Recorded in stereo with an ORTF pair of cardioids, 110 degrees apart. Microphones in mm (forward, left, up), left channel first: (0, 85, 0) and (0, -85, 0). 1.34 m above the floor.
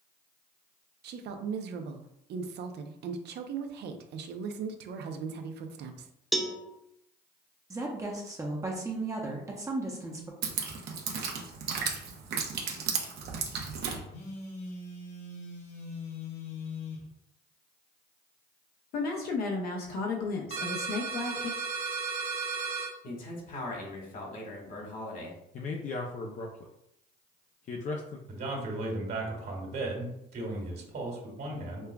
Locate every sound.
1.0 s a woman speaking: 65° right, 0.6 m
6.3 s a cowbell: straight ahead, 0.6 m
7.7 s a woman speaking: 15° right, 0.7 m
10.4 s dripping: 65° right, 0.8 m
14.1 s a phone buzzing: 55° left, 1.6 m
18.9 s a woman speaking: 55° left, 0.7 m
20.5 s a ringtone: 50° right, 1.6 m
23.0 s a man speaking: 50° left, 1.6 m
25.5 s a man speaking: 45° left, 0.5 m
28.3 s a man speaking: 60° right, 1.7 m